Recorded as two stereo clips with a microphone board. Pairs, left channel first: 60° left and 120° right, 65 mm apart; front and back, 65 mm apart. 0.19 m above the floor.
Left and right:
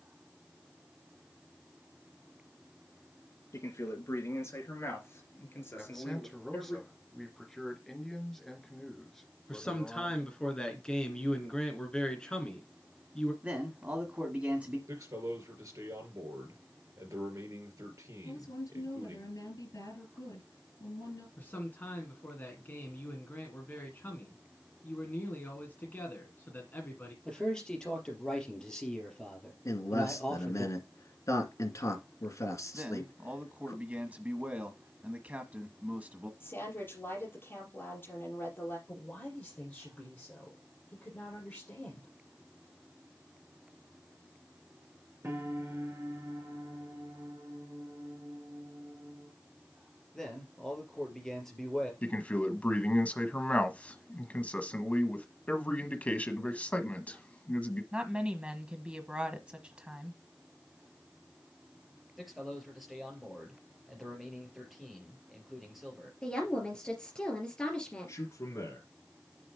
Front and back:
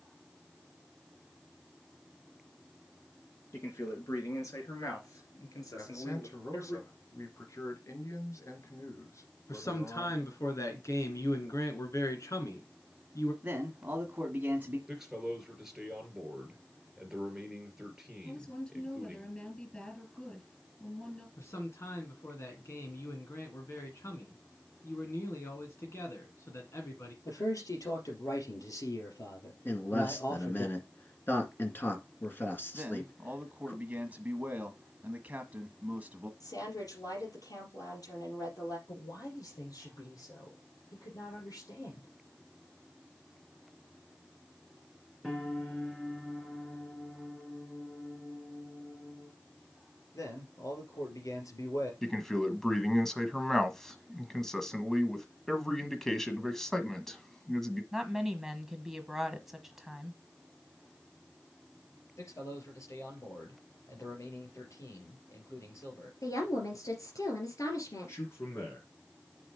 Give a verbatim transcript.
You can feel it breathing inside her mouth inconsistently. At Santa Rosa, we procured Indians and canoes. For some time before that game, you and Grant were very chummy. You were then all the court began to be. Six fellows were to stay on board, and the remaining thirteen. I was one to know whether a man be bad or good. When one knows. For some time before that game, you and Grant were very chummy. You were nearly always together, so that everybody. At first, he talked of writing to see your father. In less than a minute, Doc and Tuck were fast asleep. Then all the court began to bewail, and the captain most of all. Sandridge lighted the camp lantern and read the letter. But why these things should be so, he could not understand. Then all the court began to bewail. You can feel it breathing inside her mouth, inconsistently, with every indication of excitement. Not many men can be abroad at such a time. Six fellows were to stay on board, and the remaining thirteen, including Silver. The young woman stood still in astonishment. Shoot from there.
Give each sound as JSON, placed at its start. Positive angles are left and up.
{"t": 3.5, "sound": "a man speaking", "azimuth_deg": 30, "distance_m": 3.0}
{"t": 5.8, "sound": "a man speaking", "azimuth_deg": -25, "distance_m": 2.5}
{"t": 9.5, "sound": "a man speaking", "azimuth_deg": -15, "distance_m": 2.5}
{"t": 13.4, "sound": "a man speaking", "azimuth_deg": -160, "distance_m": 1.8}
{"t": 14.9, "sound": "a man speaking", "azimuth_deg": -95, "distance_m": 3.0}
{"t": 18.2, "sound": "a woman speaking", "azimuth_deg": 70, "distance_m": 3.5}
{"t": 21.4, "sound": "a man speaking", "azimuth_deg": 10, "distance_m": 1.9}
{"t": 27.2, "sound": "a man speaking", "azimuth_deg": -20, "distance_m": 4.0}
{"t": 29.6, "sound": "a man speaking", "azimuth_deg": 50, "distance_m": 2.0}
{"t": 32.7, "sound": "a man speaking", "azimuth_deg": -150, "distance_m": 1.3}
{"t": 36.4, "sound": "a woman speaking", "azimuth_deg": 5, "distance_m": 4.5}
{"t": 38.9, "sound": "a man speaking", "azimuth_deg": -10, "distance_m": 4.5}
{"t": 45.2, "sound": "a piano", "azimuth_deg": -80, "distance_m": 2.5}
{"t": 50.1, "sound": "a man speaking", "azimuth_deg": -25, "distance_m": 4.0}
{"t": 52.0, "sound": "a man speaking", "azimuth_deg": 75, "distance_m": 1.1}
{"t": 57.9, "sound": "a woman speaking", "azimuth_deg": -105, "distance_m": 1.2}
{"t": 62.2, "sound": "a man speaking", "azimuth_deg": -30, "distance_m": 4.0}
{"t": 66.2, "sound": "a woman speaking", "azimuth_deg": -15, "distance_m": 3.0}
{"t": 68.1, "sound": "a man speaking", "azimuth_deg": 35, "distance_m": 2.5}